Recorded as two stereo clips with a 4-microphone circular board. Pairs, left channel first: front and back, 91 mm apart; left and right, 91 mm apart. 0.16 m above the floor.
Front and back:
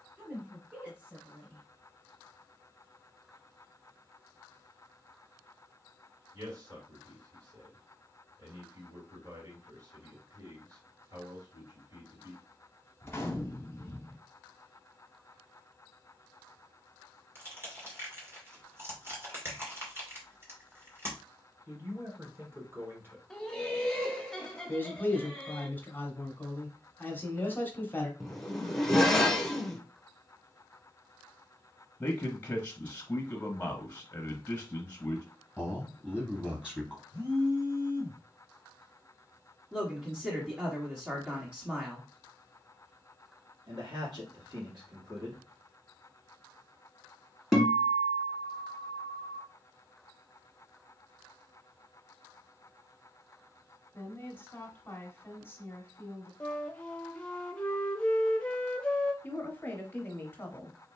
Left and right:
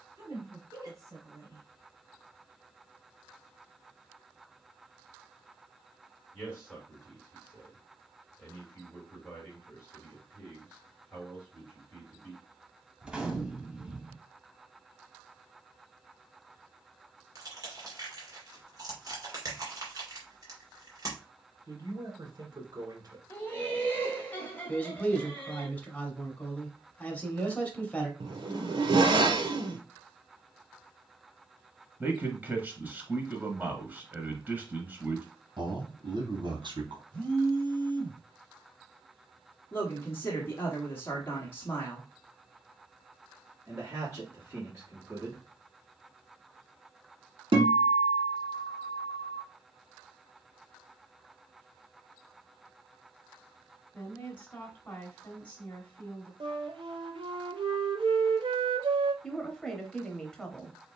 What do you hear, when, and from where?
0.2 s a woman speaking: 125° right, 2.5 m; by 1.6 s 90° right, 1.8 m
6.3 s a man speaking: 150° left, 2.5 m
13.0 s a gunshot: 20° right, 1.1 m
17.4 s crushing: 125° right, 2 m
21.7 s a man speaking: 120° right, 1.9 m
23.3 s laughter: 80° left, 1.2 m
24.7 s a man speaking: 40° left, 1.1 m
28.2 s a zipper: 85° right, 0.8 m
32.0 s a man speaking: 45° right, 1.0 m
35.6 s a man speaking: 105° right, 2 m
37.1 s a phone buzzing: 155° left, 2.5 m
39.7 s a man speaking: 115° left, 1.1 m
43.7 s a man speaking: 145° right, 2.5 m
47.5 s a guitar: 95° right, 2 m
53.9 s a woman speaking: 40° left, 1.1 m
56.4 s a flute: 80° right, 0.7 m
59.2 s a woman speaking: 20° left, 1.1 m